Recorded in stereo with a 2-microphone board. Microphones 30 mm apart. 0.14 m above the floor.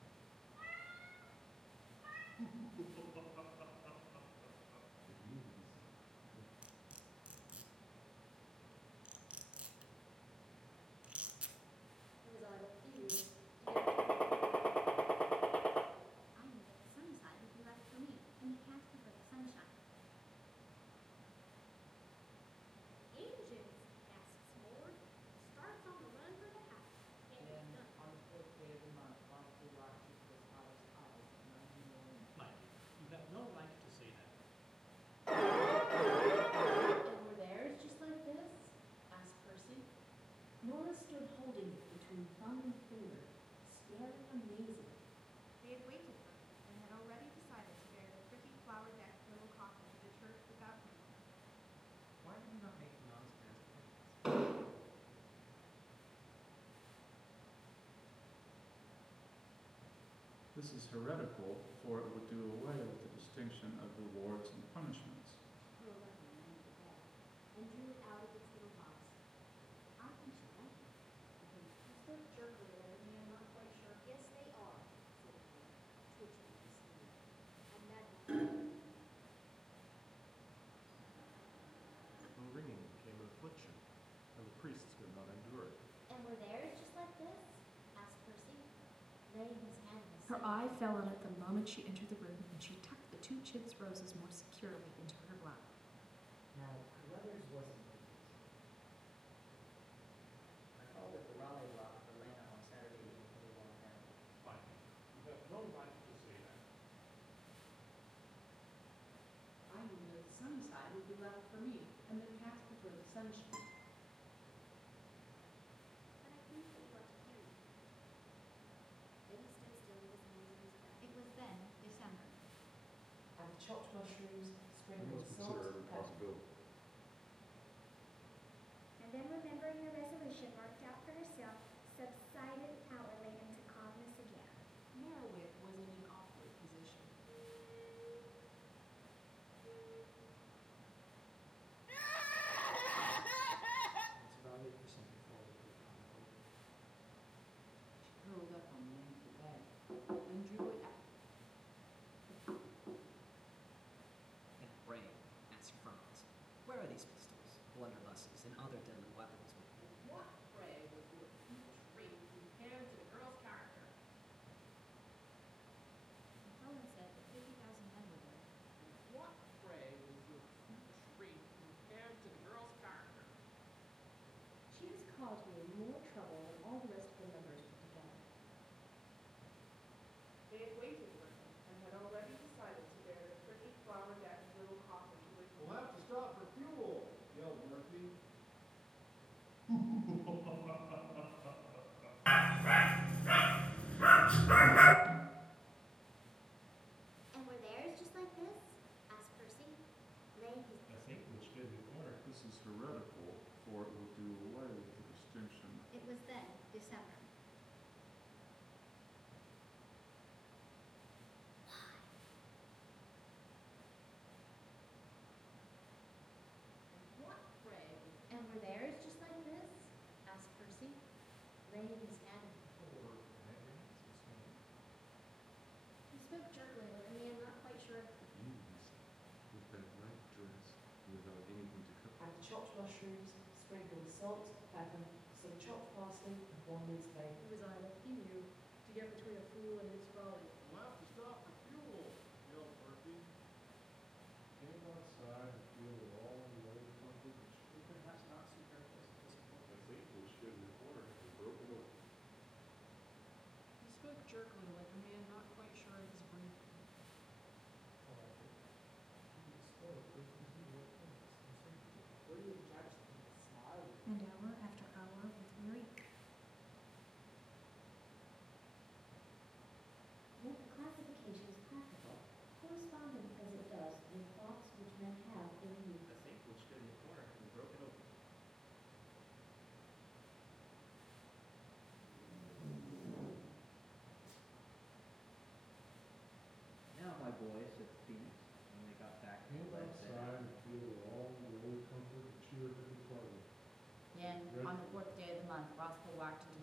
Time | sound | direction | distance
0.6 | a cat meowing | 20° right (ahead or behind) | 2.5 m
2.4 | laughter | 35° left (ahead or behind) | 2 m
5.1 | a man speaking | 30° right (ahead or behind) | 5 m
6.6 | cutlery clinking | 40° right (ahead or behind) | 0.8 m
12.2 | a woman speaking | 20° right (ahead or behind) | 5.5 m
13.7 | a gunshot | 50° left (ahead or behind) | 0.9 m
16.4 | a woman speaking | 40° right (ahead or behind) | 1.5 m
23.1 | a woman speaking | 5° left (ahead or behind) | 2 m
27.4 | a woman speaking | 25° right (ahead or behind) | 1.6 m
32.4 | a man speaking | 5° right (ahead or behind) | 2 m
35.3 | an alarm | 25° left (ahead or behind) | 2 m
37.0 | a woman speaking | 30° right (ahead or behind) | 4 m
40.6 | a woman speaking | 40° right (ahead or behind) | 3.5 m
45.6 | a woman speaking | 10° right (ahead or behind) | 1.2 m
52.2 | a man speaking | 10° left (ahead or behind) | 2.5 m
54.2 | an explosion | 15° right (ahead or behind) | 1.1 m
60.5 | a man speaking | 35° left (ahead or behind) | 2 m
65.6 | a woman speaking | 15° left (ahead or behind) | 1.7 m
71.9 | a woman speaking | 35° right (ahead or behind) | 4.5 m
74.0 | a woman speaking | 20° left (ahead or behind) | 2 m
78.3 | hammering | 30° right (ahead or behind) | 1.6 m
82.4 | a man speaking | 30° left (ahead or behind) | 1.2 m
86.1 | a woman speaking | 30° right (ahead or behind) | 4 m
90.3 | a woman speaking | 10° right (ahead or behind) | 1.1 m
96.5 | a man speaking | 45° right (ahead or behind) | 4 m
100.8 | a man speaking | 40° left (ahead or behind) | 2.5 m
104.4 | a man speaking | 35° right (ahead or behind) | 5.5 m
109.7 | a woman speaking | 45° left (ahead or behind) | 2.5 m
113.5 | a guitar | 25° right (ahead or behind) | 2.5 m
116.2 | a woman speaking | 15° left (ahead or behind) | 2.5 m
121.0 | a woman speaking | 30° left (ahead or behind) | 1.4 m
123.4 | a woman speaking | 10° right (ahead or behind) | 4.5 m
125.0 | a man speaking | 60° left (ahead or behind) | 1.9 m
129.0 | a woman speaking | 30° left (ahead or behind) | 1.9 m
134.9 | a woman speaking | 20° left (ahead or behind) | 1.3 m
137.3 | a squeak | centre (ahead or behind) | 2.5 m
141.9 | crying | 65° left (ahead or behind) | 0.6 m
144.2 | a man speaking | centre (ahead or behind) | 1.6 m
148.0 | a woman speaking | 15° right (ahead or behind) | 1.7 m
149.9 | knocking | 25° right (ahead or behind) | 0.9 m
154.6 | a man speaking | 10° right (ahead or behind) | 1.0 m
159.8 | a woman speaking | 35° right (ahead or behind) | 3.5 m
166.4 | a woman speaking | 5° left (ahead or behind) | 1.4 m
168.8 | a woman speaking | 15° left (ahead or behind) | 1.8 m
174.7 | a woman speaking | 30° left (ahead or behind) | 2 m
180.5 | a woman speaking | 50° right (ahead or behind) | 3.5 m
185.6 | a man speaking | 25° right (ahead or behind) | 4.5 m
189.7 | laughter | 5° left (ahead or behind) | 4 m
192.3 | a dog barking | 45° left (ahead or behind) | 0.6 m
195.1 | a snare drum | 10° right (ahead or behind) | 4 m
197.3 | a woman speaking | 15° right (ahead or behind) | 1.6 m
200.9 | a man speaking | 15° left (ahead or behind) | 3 m
202.2 | a man speaking | 5° right (ahead or behind) | 1.2 m
205.9 | a woman speaking | centre (ahead or behind) | 1.7 m
211.7 | whispering | 10° left (ahead or behind) | 2 m
216.9 | a woman speaking | 55° left (ahead or behind) | 2 m
218.3 | a woman speaking | 20° left (ahead or behind) | 2.5 m
222.6 | a man speaking | 15° left (ahead or behind) | 3 m
226.1 | a woman speaking | 50° left (ahead or behind) | 1.9 m
228.2 | a man speaking | 30° left (ahead or behind) | 1.4 m
232.2 | a woman speaking | 45° right (ahead or behind) | 4.5 m
237.4 | a woman speaking | 10° left (ahead or behind) | 2 m
240.6 | a man speaking | 35° left (ahead or behind) | 1.6 m
244.6 | a man speaking | 50° right (ahead or behind) | 4.5 m
247.7 | a man speaking | 10° right (ahead or behind) | 3.5 m
249.7 | a man speaking | 25° left (ahead or behind) | 2.5 m
253.8 | a woman speaking | 20° left (ahead or behind) | 1.2 m
258.1 | a man speaking | 10° right (ahead or behind) | 5 m
262.3 | a woman speaking | 40° right (ahead or behind) | 4 m
264.1 | a woman speaking | 5° right (ahead or behind) | 1.3 m
266.0 | a finger snap | 15° left (ahead or behind) | 3 m
270.4 | a woman speaking | 40° right (ahead or behind) | 2.5 m
276.1 | a man speaking | 10° right (ahead or behind) | 1.9 m
282.0 | tape being pulled | 20° right (ahead or behind) | 4 m
286.9 | a man speaking | 50° left (ahead or behind) | 2.5 m
289.5 | a man speaking | 15° left (ahead or behind) | 2.5 m
294.1 | a woman speaking | 25° right (ahead or behind) | 1.3 m